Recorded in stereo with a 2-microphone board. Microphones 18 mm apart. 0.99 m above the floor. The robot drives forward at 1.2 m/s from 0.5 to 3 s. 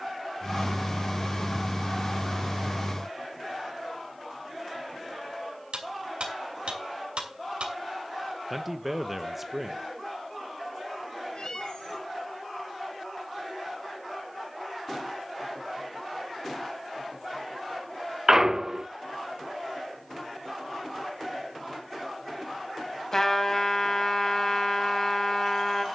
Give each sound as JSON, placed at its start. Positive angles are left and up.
{"t": 5.7, "sound": "cutlery clinking", "side_deg": -85, "distance_m": 2.5}
{"t": 8.5, "sound": "a man speaking", "side_deg": -5, "distance_m": 1.0}
{"t": 11.3, "sound": "a cat meowing", "side_deg": 60, "distance_m": 6.0}
{"t": 18.3, "sound": "a clunk", "side_deg": -30, "distance_m": 0.6}
{"t": 23.1, "sound": "a trumpet", "side_deg": 20, "distance_m": 1.6}